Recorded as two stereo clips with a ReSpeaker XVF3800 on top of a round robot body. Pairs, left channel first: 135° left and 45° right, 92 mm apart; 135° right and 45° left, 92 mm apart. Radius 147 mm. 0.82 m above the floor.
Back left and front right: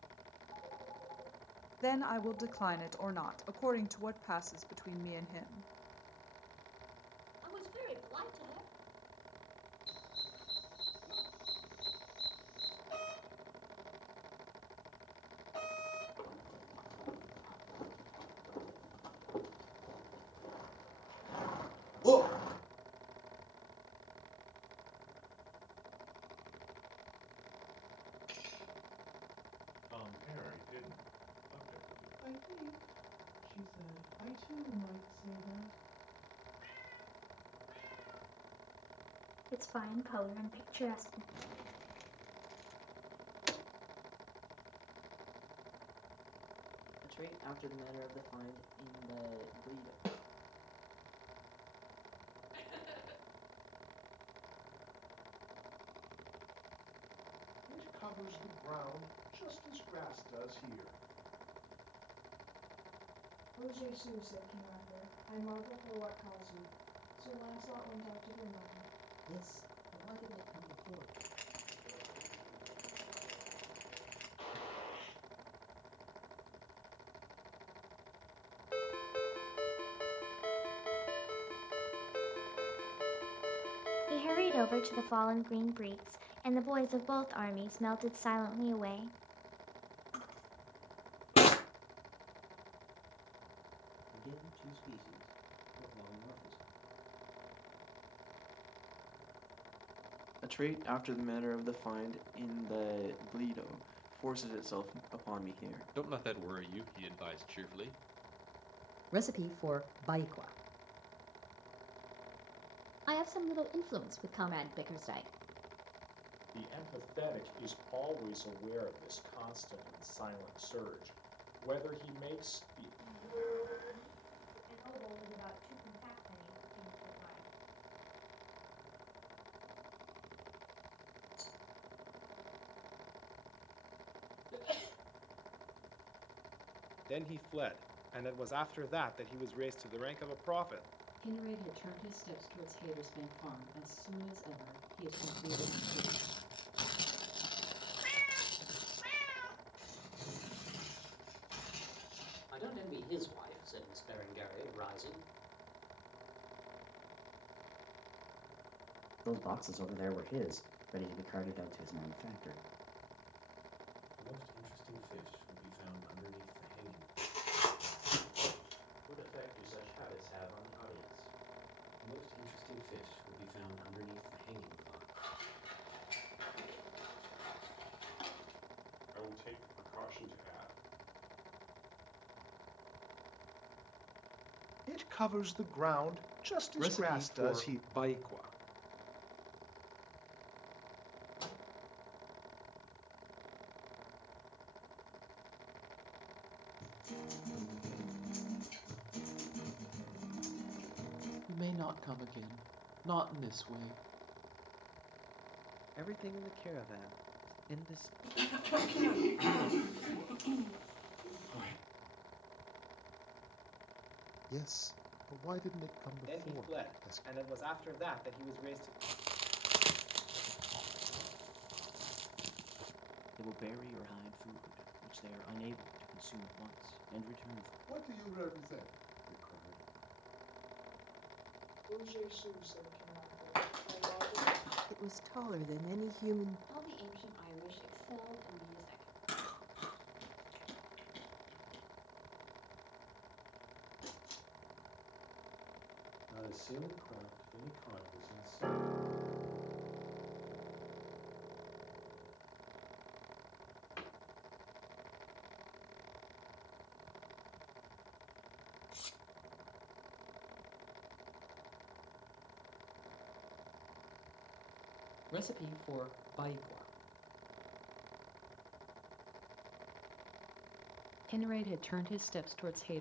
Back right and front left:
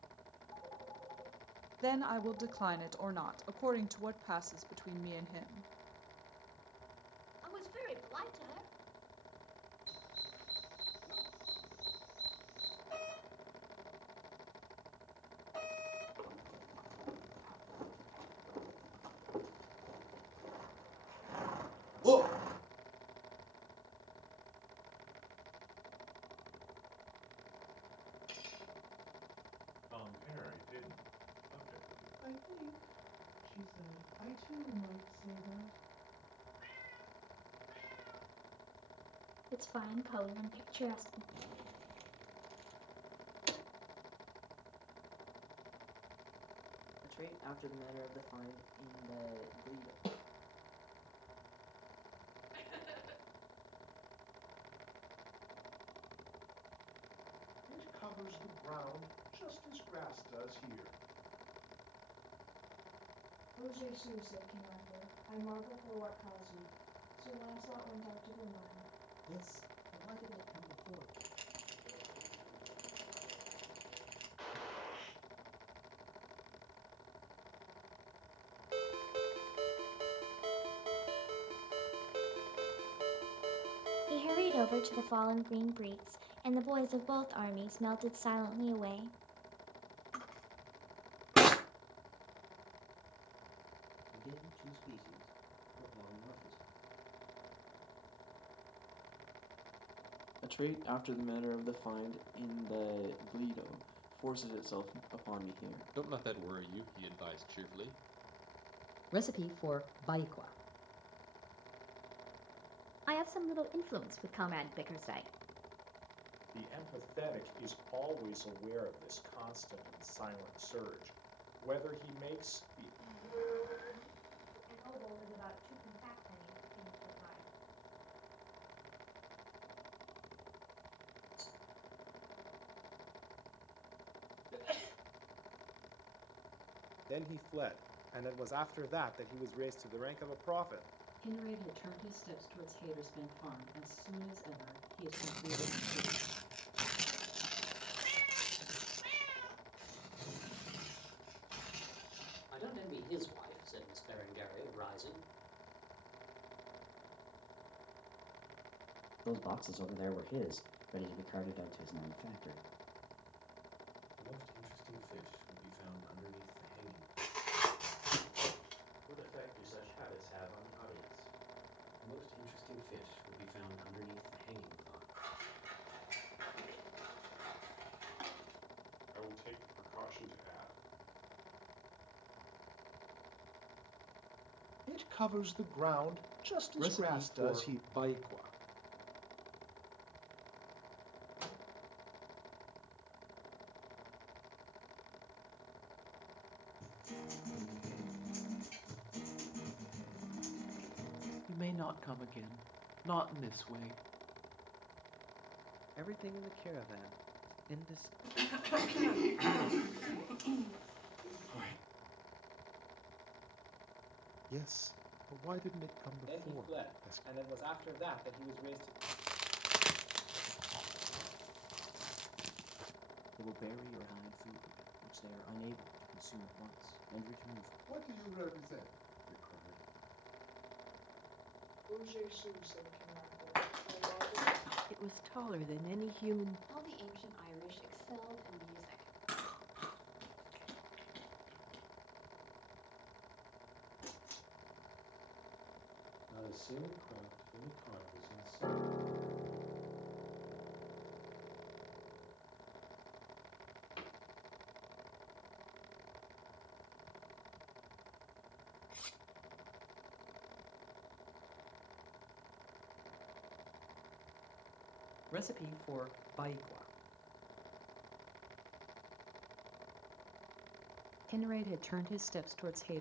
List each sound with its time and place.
0.5 s a phone ringing: 165° left, 6.5 m
1.8 s a woman speaking: 85° left, 0.7 m
7.4 s a woman speaking: 45° right, 2 m
9.9 s a dog barking: 160° left, 5 m
12.9 s a doorbell: 170° left, 8 m
16.2 s breathing: 100° left, 1.9 m
22.0 s a shout: 90° left, 2.5 m
28.3 s cutlery clinking: 175° right, 2.5 m
29.9 s a man speaking: 160° left, 6 m
32.2 s a woman speaking: 165° left, 7 m
36.6 s a cat meowing: 140° left, 3.5 m
39.5 s a woman speaking: 70° left, 2.5 m
41.3 s keys jangling: 40° left, 0.8 m
47.0 s a man speaking: 170° left, 1.9 m
50.0 s a snare drum: 120° right, 0.7 m
52.5 s laughter: 160° left, 7.5 m
57.7 s a man speaking: 155° left, 6.5 m
63.6 s a woman speaking: 150° left, 7 m
69.3 s a man speaking: 170° left, 7.5 m
71.1 s a bell: 60° left, 1.7 m
74.4 s a gunshot: 135° left, 2.0 m
78.7 s a ringtone: 60° left, 0.5 m
84.1 s a woman speaking: 60° left, 1.0 m
90.1 s crushing: 140° left, 0.6 m
94.1 s a man speaking: straight behind, 8 m
100.4 s a man speaking: 145° right, 1.1 m
106.0 s a man speaking: 30° left, 1.2 m
109.1 s a man speaking: 95° right, 0.7 m
113.1 s a woman speaking: 15° right, 0.8 m
116.5 s a man speaking: 100° left, 2 m
123.0 s a squeak: 150° left, 5.5 m
124.7 s a woman speaking: 150° left, 4 m
131.4 s a rattle: 150° left, 5 m
134.5 s a sneeze: 115° left, 3 m
137.1 s a man speaking: 55° left, 0.9 m
141.2 s a woman speaking: 150° left, 8 m
145.1 s tearing paper: 145° left, 0.7 m
148.0 s a cat meowing: 55° left, 0.6 m
149.8 s tearing paper: 145° left, 4 m
152.5 s a man speaking: straight behind, 3 m
159.2 s a man speaking: 170° right, 1.2 m
164.2 s a man speaking: 170° left, 5 m
167.2 s tearing paper: 145° left, 0.9 m
169.1 s a man speaking: 175° left, 4 m
172.0 s a man speaking: 155° left, 7 m
175.1 s scissors: 110° left, 2 m
179.1 s a man speaking: 170° left, 4.5 m
184.9 s a man speaking: 40° left, 0.9 m
186.8 s a man speaking: 55° left, 1.4 m
191.4 s a microwave: 115° left, 1.6 m
196.8 s a guitar: 155° left, 5.5 m
201.5 s a woman speaking: 70° right, 1.1 m
206.0 s a man speaking: 85° left, 0.8 m
208.2 s throat clearing: 140° left, 2 m
214.5 s a man speaking: 100° left, 0.6 m
216.3 s a man speaking: 45° left, 2.5 m
219.0 s a crack: 40° right, 0.5 m
223.4 s a man speaking: 155° right, 0.9 m
227.9 s a man speaking: straight behind, 3.5 m
231.9 s a woman speaking: 120° left, 3.5 m
233.6 s a clap: 150° left, 4.5 m
234.9 s a woman speaking: 20° right, 0.6 m
236.7 s a woman speaking: 135° left, 2.5 m
239.3 s chewing: 145° left, 4 m
244.0 s a camera shutter: 155° left, 5 m
246.3 s a man speaking: 170° right, 1.8 m
248.6 s a piano: 130° right, 0.9 m
254.0 s a cupboard door: 165° right, 1.9 m
258.9 s cutlery clinking: 150° left, 0.9 m
265.3 s a man speaking: 160° left, 1.3 m
271.3 s a woman speaking: 75° left, 0.8 m